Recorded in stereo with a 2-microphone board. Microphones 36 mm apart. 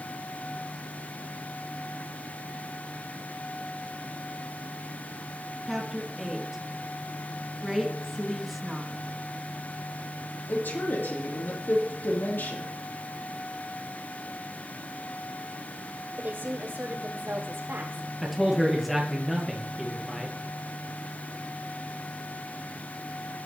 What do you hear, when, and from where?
5.7 s a woman speaking: 5° right (ahead or behind), 2.0 m
10.5 s a woman speaking: 70° left (ahead or behind), 4 m
16.2 s a woman speaking: 75° right (ahead or behind), 6 m
18.2 s a man speaking: 5° right (ahead or behind), 2.5 m